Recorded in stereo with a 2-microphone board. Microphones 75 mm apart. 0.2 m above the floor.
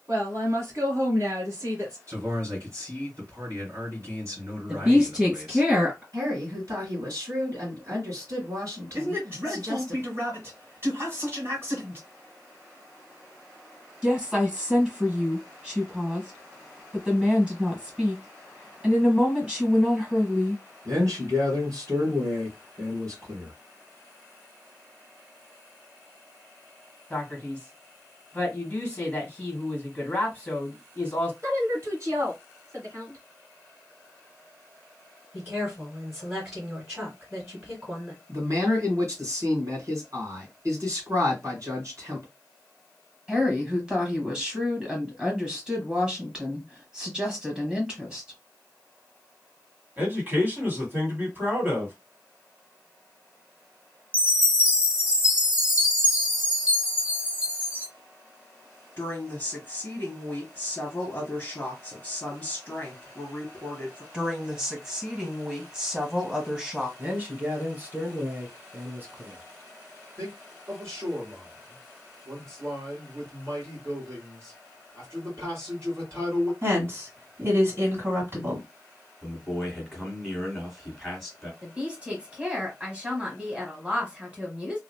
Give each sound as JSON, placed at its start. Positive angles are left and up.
{"t": 0.1, "sound": "a woman speaking", "side_deg": -35, "distance_m": 1.5}
{"t": 2.1, "sound": "a man speaking", "side_deg": -45, "distance_m": 2.0}
{"t": 4.7, "sound": "a woman speaking", "side_deg": -15, "distance_m": 1.9}
{"t": 6.1, "sound": "a woman speaking", "side_deg": -50, "distance_m": 2.0}
{"t": 8.9, "sound": "a man speaking", "side_deg": -35, "distance_m": 1.8}
{"t": 14.0, "sound": "a woman speaking", "side_deg": -15, "distance_m": 1.4}
{"t": 20.9, "sound": "a man speaking", "side_deg": -55, "distance_m": 1.7}
{"t": 27.1, "sound": "a man speaking", "side_deg": 20, "distance_m": 1.5}
{"t": 31.4, "sound": "a woman speaking", "side_deg": -40, "distance_m": 1.7}
{"t": 35.3, "sound": "a woman speaking", "side_deg": -35, "distance_m": 2.0}
{"t": 38.3, "sound": "a man speaking", "side_deg": -50, "distance_m": 1.8}
{"t": 43.3, "sound": "a woman speaking", "side_deg": -10, "distance_m": 1.2}
{"t": 50.0, "sound": "a man speaking", "side_deg": -30, "distance_m": 1.5}
{"t": 54.1, "sound": "a chime", "side_deg": -20, "distance_m": 1.2}
{"t": 59.0, "sound": "a woman speaking", "side_deg": 20, "distance_m": 1.5}
{"t": 64.1, "sound": "a woman speaking", "side_deg": -10, "distance_m": 1.4}
{"t": 67.0, "sound": "a man speaking", "side_deg": -25, "distance_m": 1.1}
{"t": 70.2, "sound": "a man speaking", "side_deg": -40, "distance_m": 2.0}
{"t": 76.6, "sound": "a woman speaking", "side_deg": -35, "distance_m": 1.8}
{"t": 79.2, "sound": "a man speaking", "side_deg": 0, "distance_m": 1.5}
{"t": 81.6, "sound": "a woman speaking", "side_deg": -15, "distance_m": 1.3}